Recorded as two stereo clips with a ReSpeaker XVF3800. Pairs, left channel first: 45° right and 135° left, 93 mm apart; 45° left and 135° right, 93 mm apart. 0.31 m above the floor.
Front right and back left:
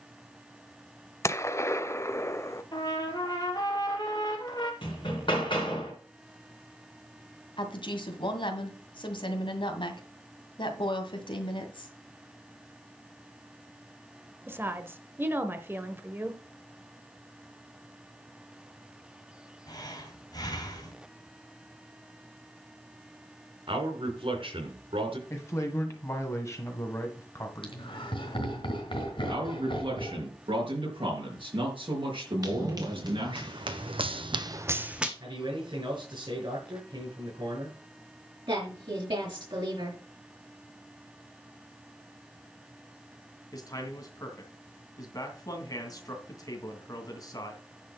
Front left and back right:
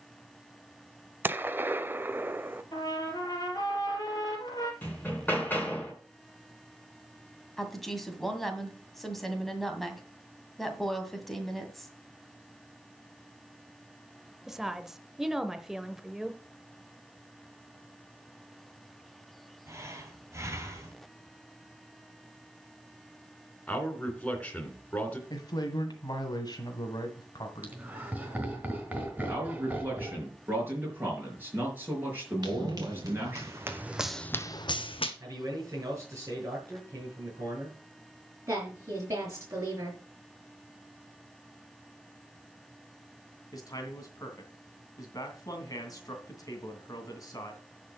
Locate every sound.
1.2 s a gunshot: 80° right, 0.6 m
2.7 s a trumpet: 5° right, 3 m
4.8 s hammering: 25° right, 3 m
7.6 s a woman speaking: 45° right, 1.9 m
14.5 s a woman speaking: 145° left, 0.9 m
19.7 s breathing: 80° right, 2.5 m
23.7 s a man speaking: 120° left, 3 m
25.3 s a man speaking: 10° left, 1.7 m
27.6 s laughter: 65° right, 3 m
29.3 s a man speaking: 160° left, 5 m
32.4 s running footsteps: 175° right, 2.5 m; by 35.1 s 55° left, 1.1 m
35.2 s a man speaking: 170° left, 5.5 m
38.5 s a woman speaking: 165° left, 4.5 m
43.5 s a man speaking: straight ahead, 2.5 m